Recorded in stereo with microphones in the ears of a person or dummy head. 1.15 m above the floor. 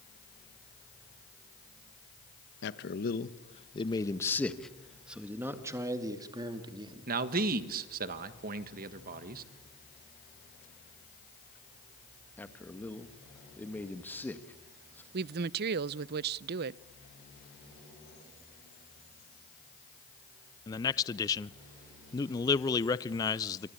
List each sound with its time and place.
2.6 s a man speaking: 55° left (ahead or behind), 1.5 m; by 7.1 s 30° right (ahead or behind), 3 m
7.1 s a man speaking: 50° right (ahead or behind), 1.7 m
12.4 s a man speaking: 10° left (ahead or behind), 1.6 m
15.1 s a woman speaking: 50° right (ahead or behind), 0.5 m
20.7 s a man speaking: 15° left (ahead or behind), 0.6 m